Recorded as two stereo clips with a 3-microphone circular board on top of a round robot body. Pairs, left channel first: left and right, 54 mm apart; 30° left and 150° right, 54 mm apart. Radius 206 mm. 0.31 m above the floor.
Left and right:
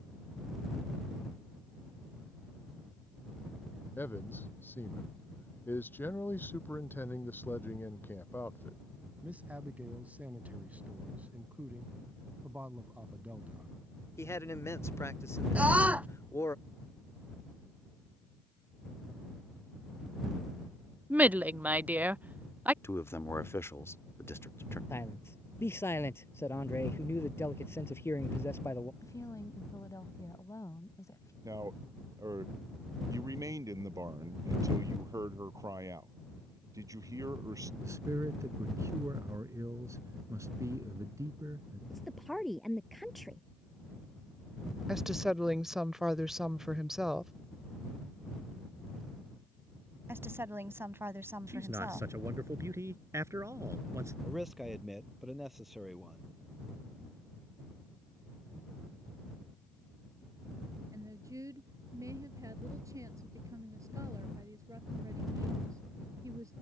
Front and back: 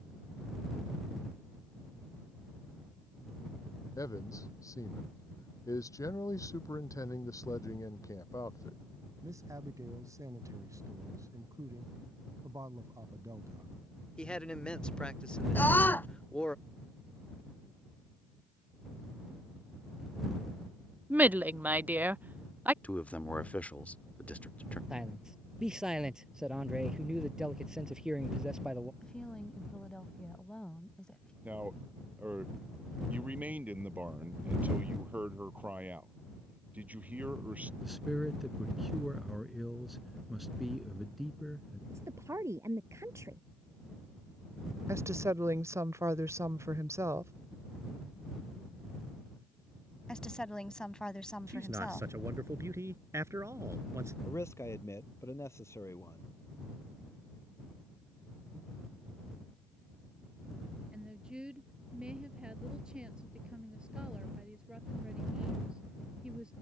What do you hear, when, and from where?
4.0 s a man speaking: 40° left
9.2 s a man speaking: 150° right
14.2 s a man speaking: 100° left
15.6 s a scream: 25° right
21.1 s a woman speaking: 120° right
22.8 s a man speaking: 85° left
24.9 s a man speaking: 130° left
29.0 s a woman speaking: 105° left
31.4 s a man speaking: 90° right
37.8 s a man speaking: 60° right
41.9 s a woman speaking: straight behind
44.9 s a woman speaking: 170° right
50.1 s a woman speaking: 45° right
51.5 s a man speaking: 120° right
54.2 s a man speaking: straight ahead
60.9 s a woman speaking: 75° right